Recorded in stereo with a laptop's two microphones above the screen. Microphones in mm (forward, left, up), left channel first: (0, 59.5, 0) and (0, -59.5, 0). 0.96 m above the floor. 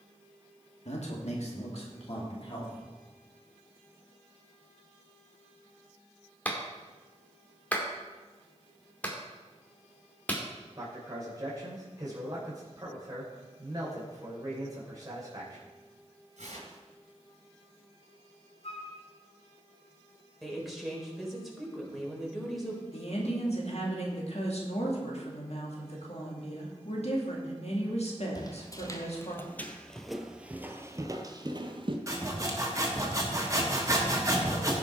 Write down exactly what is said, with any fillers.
That's what makes them look so plump and healthy. Doctor Carr's objections, his reluctance to part with her, melted before the radiance of her satisfaction. They exchanged visits frequently when the duties of the Indians inhabiting the coast northward from the mouth of the Columbia were different in many respects from those farmers.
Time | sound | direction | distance
0.8 | a man speaking | 70° left (ahead or behind) | 2 m
6.5 | a clap | 15° left (ahead or behind) | 2 m
10.8 | a man speaking | 30° right (ahead or behind) | 3 m
16.4 | tearing paper | 75° right (ahead or behind) | 2.5 m
18.6 | a flute | 55° left (ahead or behind) | 1.2 m
20.4 | a woman speaking | centre (ahead or behind) | 4 m
22.9 | a woman speaking | 60° left (ahead or behind) | 2 m
28.4 | footsteps | 35° left (ahead or behind) | 1.5 m
32.1 | sawing | 25° right (ahead or behind) | 1.4 m